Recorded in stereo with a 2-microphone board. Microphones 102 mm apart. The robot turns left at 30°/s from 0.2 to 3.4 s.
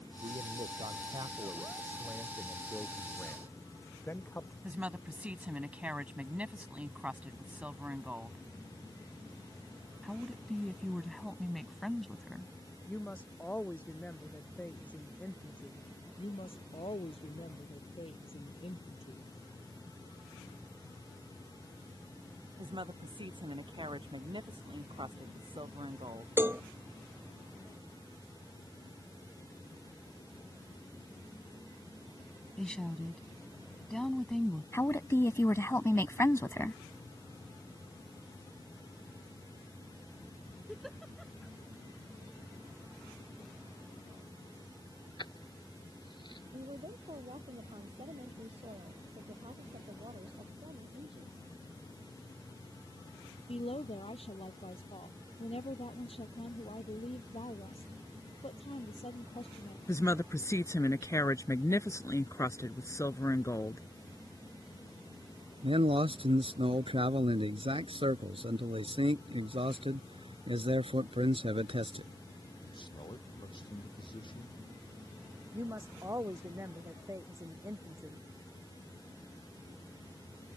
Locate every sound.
0.2 s a man speaking: 105° right; by 4.5 s 160° left
4.6 s a woman speaking: 15° right (ahead or behind)
10.0 s a woman speaking: centre (ahead or behind)
12.9 s a woman speaking: 15° left (ahead or behind)
16.2 s a woman speaking: 65° left (ahead or behind)
22.6 s a woman speaking: 55° right (ahead or behind)
26.4 s a cowbell: 20° right (ahead or behind)
32.6 s a woman speaking: 10° left (ahead or behind)
34.7 s a woman speaking: 25° left (ahead or behind)
40.7 s a giggle: 5° left (ahead or behind)
45.2 s keys jangling: 50° left (ahead or behind)
46.5 s a woman speaking: 70° right (ahead or behind)
53.5 s a woman speaking: 75° left (ahead or behind)
59.9 s a woman speaking: 30° left (ahead or behind)
65.6 s a man speaking: 65° right (ahead or behind)
72.6 s a man speaking: 50° left (ahead or behind)
75.5 s a woman speaking: 30° right (ahead or behind)